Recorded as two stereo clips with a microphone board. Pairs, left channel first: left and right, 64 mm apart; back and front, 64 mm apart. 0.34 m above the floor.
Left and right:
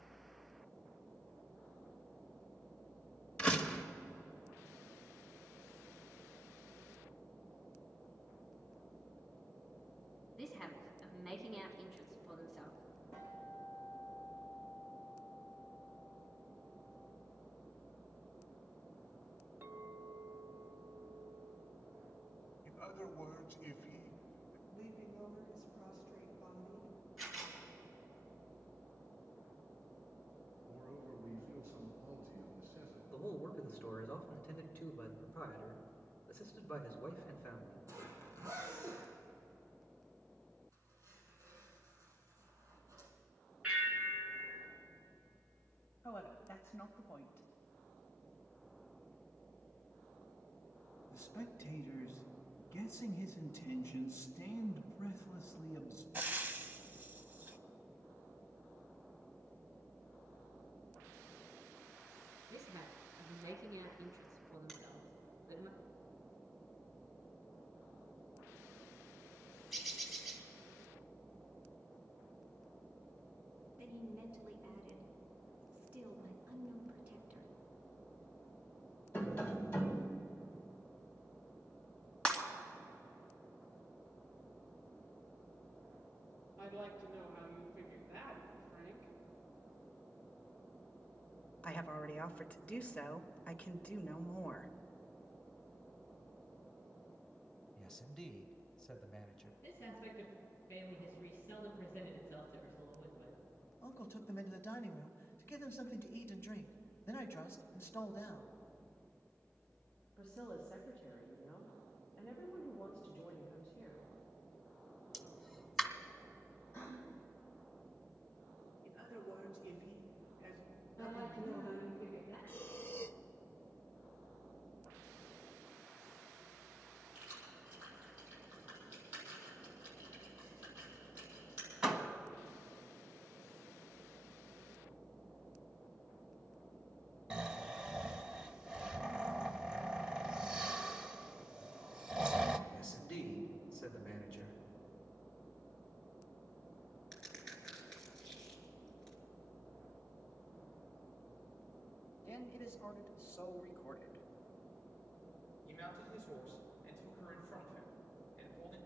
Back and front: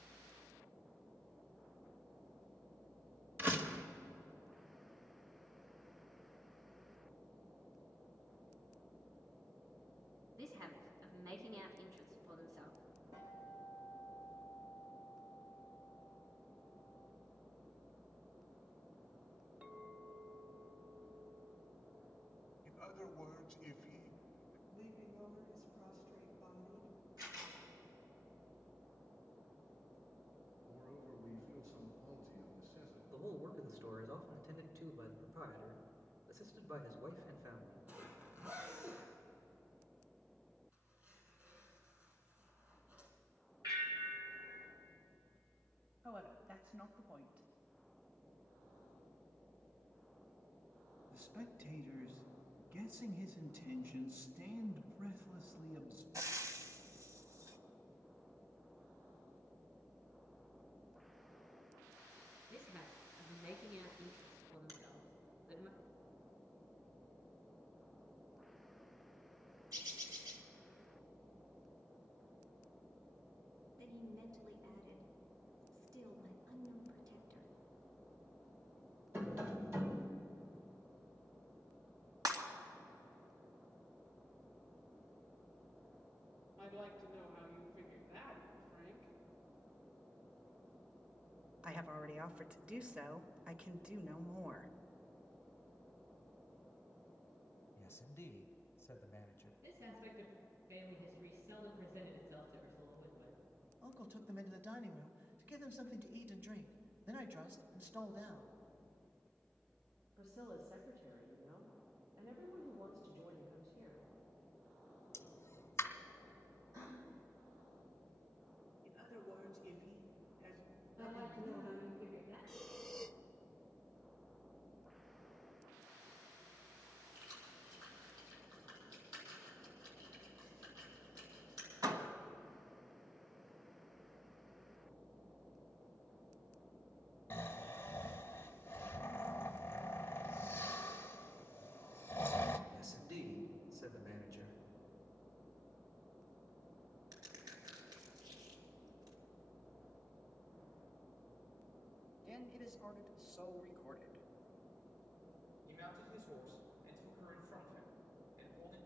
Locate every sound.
3.4 s a door slam: 30° left, 1.2 m
10.4 s a woman speaking: 5° left, 2.5 m
13.1 s a guitar: 15° left, 6.5 m
19.6 s a clink: 55° right, 0.9 m
22.6 s a man speaking: 110° left, 1.2 m
24.7 s a woman speaking: 15° right, 6 m
27.2 s a camera shutter: straight ahead, 5 m
30.6 s a man speaking: 35° right, 4.5 m
33.1 s a man speaking: 30° left, 3 m
37.9 s a zipper: 60° right, 4.5 m
43.6 s a bell: 15° right, 3 m
46.0 s a woman speaking: 60° left, 1.7 m
51.1 s a man speaking: 50° left, 2 m
56.1 s frying: 30° right, 0.8 m
62.5 s a woman speaking: 65° right, 3 m
64.7 s a finger snap: 10° left, 4 m
69.7 s a bird: straight ahead, 2.5 m
73.8 s a woman speaking: 20° right, 3 m
79.1 s tapping: 40° left, 2.5 m
82.2 s breaking glass: 20° left, 2 m
86.6 s a woman speaking: 20° right, 6.5 m
91.6 s a woman speaking: 50° left, 0.9 m
97.8 s a man speaking: 160° left, 1.2 m
99.6 s a man speaking: 40° left, 6.5 m
103.8 s a man speaking: 50° left, 1.9 m
110.2 s a woman speaking: 25° left, 2.5 m
115.1 s a pop: straight behind, 1.2 m
116.7 s a gasp: 30° left, 5.5 m
118.8 s a man speaking: 15° right, 5.5 m
121.0 s a woman speaking: 50° left, 4 m
122.5 s breathing: 100° left, 0.6 m
127.2 s keys jangling: 30° right, 7 m
131.8 s a door slam: 10° right, 1.5 m
137.3 s snoring: 160° right, 0.9 m
142.7 s a man speaking: 25° left, 3.5 m
147.1 s a crack: 10° left, 2.5 m
152.2 s a man speaking: 80° left, 1.4 m
155.7 s a man speaking: 25° left, 5 m